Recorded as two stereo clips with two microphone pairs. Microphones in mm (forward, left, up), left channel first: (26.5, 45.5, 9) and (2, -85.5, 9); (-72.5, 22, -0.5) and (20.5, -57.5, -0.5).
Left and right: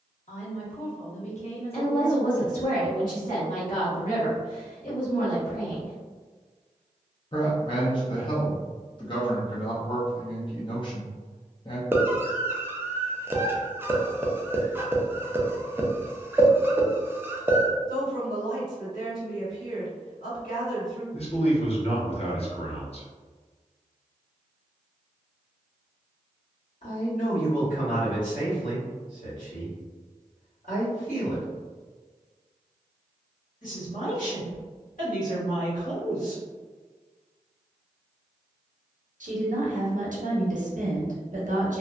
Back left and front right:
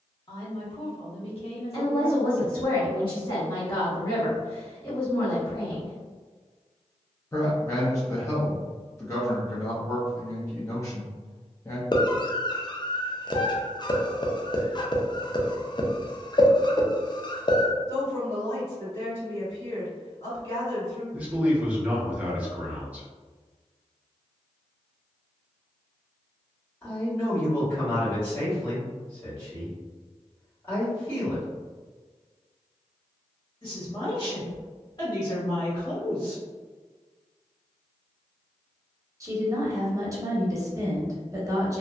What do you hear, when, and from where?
0.3 s a woman speaking: 95° left, 1.4 m; by 2.7 s 175° left, 0.5 m
1.7 s a woman speaking: 90° left, 1.2 m
7.3 s a man speaking: 95° left, 0.5 m
11.9 s a scream: 170° right, 0.5 m
17.9 s a woman speaking: 80° left, 1.6 m
21.1 s a man speaking: 40° left, 0.9 m
26.8 s a man speaking: 70° left, 1.4 m
33.6 s a woman speaking: 90° left, 1.7 m
39.2 s a woman speaking: 105° right, 0.8 m